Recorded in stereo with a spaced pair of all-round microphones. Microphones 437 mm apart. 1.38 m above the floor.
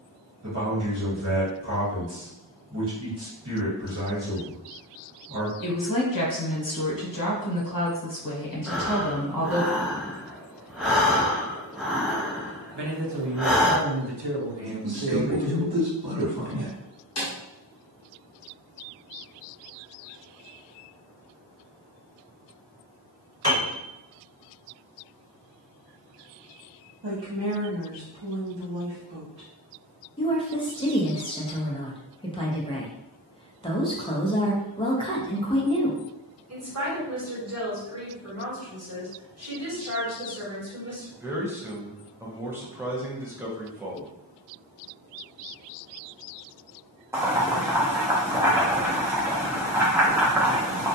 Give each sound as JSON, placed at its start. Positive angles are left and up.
{"t": 0.4, "sound": "a man speaking", "side_deg": -40, "distance_m": 1.3}
{"t": 5.6, "sound": "a woman speaking", "side_deg": 50, "distance_m": 0.9}
{"t": 8.7, "sound": "breathing", "side_deg": 0, "distance_m": 0.6}
{"t": 12.8, "sound": "a man speaking", "side_deg": -70, "distance_m": 0.7}
{"t": 14.7, "sound": "a man speaking", "side_deg": -60, "distance_m": 0.8}
{"t": 17.2, "sound": "a snare drum", "side_deg": 70, "distance_m": 0.8}
{"t": 23.4, "sound": "a piano", "side_deg": -45, "distance_m": 1.4}
{"t": 27.0, "sound": "a woman speaking", "side_deg": -60, "distance_m": 0.6}
{"t": 30.2, "sound": "a woman speaking", "side_deg": 10, "distance_m": 0.6}
{"t": 36.5, "sound": "a woman speaking", "side_deg": -35, "distance_m": 1.2}
{"t": 41.2, "sound": "a man speaking", "side_deg": -5, "distance_m": 0.6}
{"t": 47.1, "sound": "boiling", "side_deg": -5, "distance_m": 0.6}